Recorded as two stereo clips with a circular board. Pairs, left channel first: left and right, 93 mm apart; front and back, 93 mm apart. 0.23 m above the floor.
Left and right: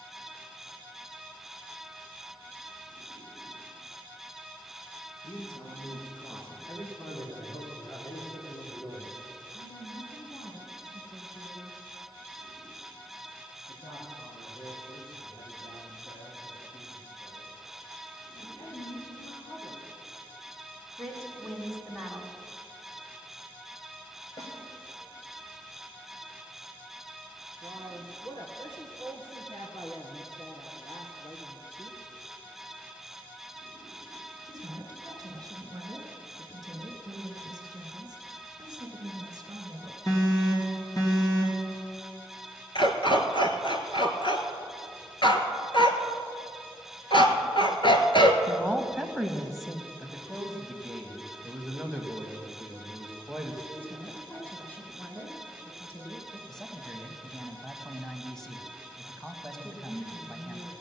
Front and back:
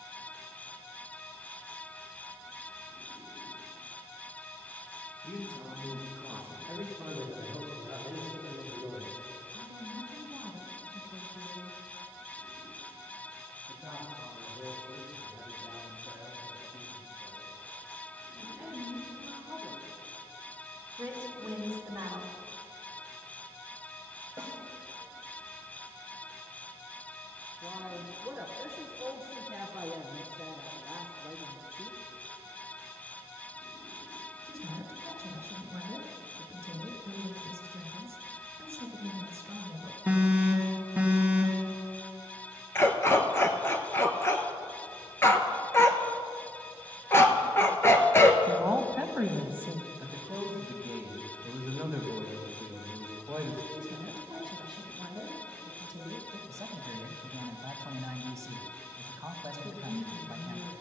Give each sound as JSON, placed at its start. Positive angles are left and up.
{"t": 5.2, "sound": "a man speaking", "azimuth_deg": 75, "distance_m": 3.5}
{"t": 6.7, "sound": "a man speaking", "azimuth_deg": 135, "distance_m": 3.5}
{"t": 9.5, "sound": "a woman speaking", "azimuth_deg": 110, "distance_m": 2.0}
{"t": 13.7, "sound": "a man speaking", "azimuth_deg": 95, "distance_m": 3.5}
{"t": 18.4, "sound": "a woman speaking", "azimuth_deg": 90, "distance_m": 4.0}
{"t": 21.0, "sound": "a woman speaking", "azimuth_deg": 170, "distance_m": 2.0}
{"t": 24.4, "sound": "a snare drum", "azimuth_deg": 130, "distance_m": 5.0}
{"t": 27.6, "sound": "a man speaking", "azimuth_deg": 115, "distance_m": 2.5}
{"t": 34.5, "sound": "a woman speaking", "azimuth_deg": -125, "distance_m": 2.0}
{"t": 40.1, "sound": "an alarm", "azimuth_deg": 115, "distance_m": 3.0}
{"t": 42.8, "sound": "a dog barking", "azimuth_deg": 65, "distance_m": 1.2}
{"t": 48.5, "sound": "a woman speaking", "azimuth_deg": -175, "distance_m": 1.0}
{"t": 50.0, "sound": "a man speaking", "azimuth_deg": -175, "distance_m": 1.5}
{"t": 53.7, "sound": "a woman speaking", "azimuth_deg": 160, "distance_m": 2.5}
{"t": 56.5, "sound": "a man speaking", "azimuth_deg": 175, "distance_m": 1.4}
{"t": 59.6, "sound": "a woman speaking", "azimuth_deg": 65, "distance_m": 4.5}